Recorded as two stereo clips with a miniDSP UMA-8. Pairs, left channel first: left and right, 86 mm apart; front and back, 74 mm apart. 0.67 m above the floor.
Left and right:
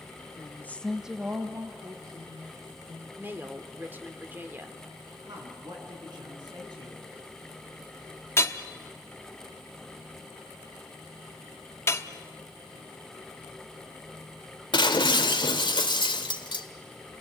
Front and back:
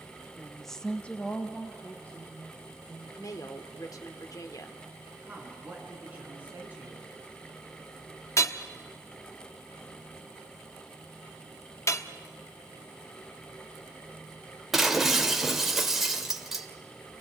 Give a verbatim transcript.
And sent it all back to Mayo, Richmond, Virginia. Ah, what did you say to you?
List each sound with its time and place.
0.4 s a woman speaking: 95° left, 1.3 m; by 3.1 s 65° right, 3.5 m
3.2 s a woman speaking: 25° right, 1.8 m
5.2 s a woman speaking: 110° right, 6 m
8.4 s hammering: 40° left, 0.9 m
14.7 s breaking glass: 95° left, 1.4 m